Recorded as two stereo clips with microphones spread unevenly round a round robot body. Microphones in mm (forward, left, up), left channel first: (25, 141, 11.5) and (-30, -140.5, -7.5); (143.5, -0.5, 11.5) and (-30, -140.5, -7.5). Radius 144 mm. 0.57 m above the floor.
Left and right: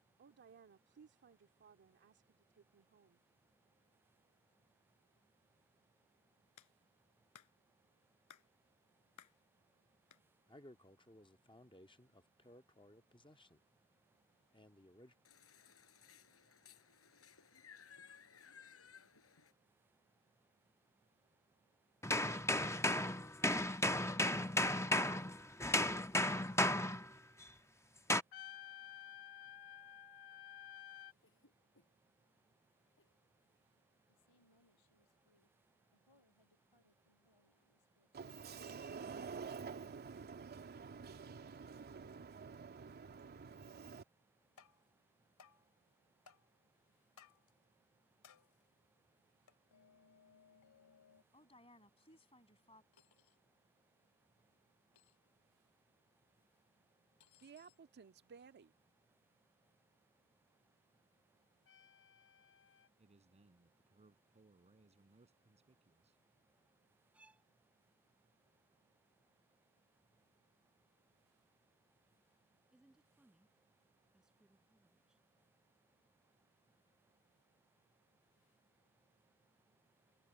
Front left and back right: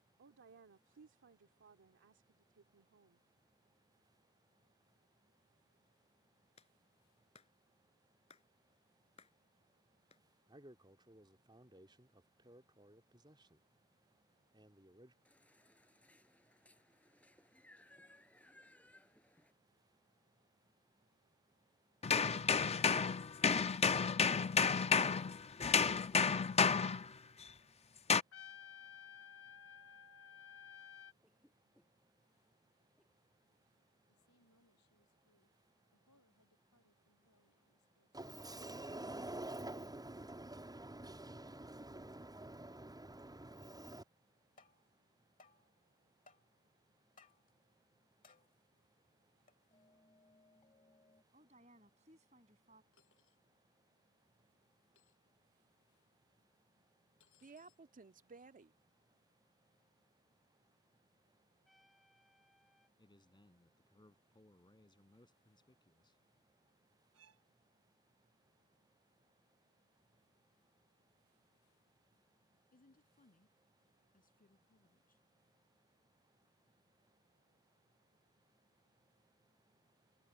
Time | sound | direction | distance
0.2 | a woman speaking | 145° right | ?
6.6 | a clap | 110° left | ?
10.5 | a man speaking | 155° left | ?
15.2 | a baby crying | 125° left | ?
22.0 | hammering | straight ahead | ?
28.3 | a trumpet | 85° left | ?
31.2 | a cough | 130° left | ?
34.1 | a woman speaking | 80° left | ?
38.1 | a sliding door | 85° right | ?
44.6 | tapping | 105° left | ?
49.7 | a bell | 115° left | ?
51.3 | a woman speaking | 150° left | ?
52.9 | cutlery clinking | 90° left | ?
57.4 | a woman speaking | 125° right | ?
61.6 | a trumpet | 130° left | ?
63.0 | a man speaking | 30° right | ?
67.1 | a violin | 175° left | ?
72.7 | a woman speaking | 15° right | ?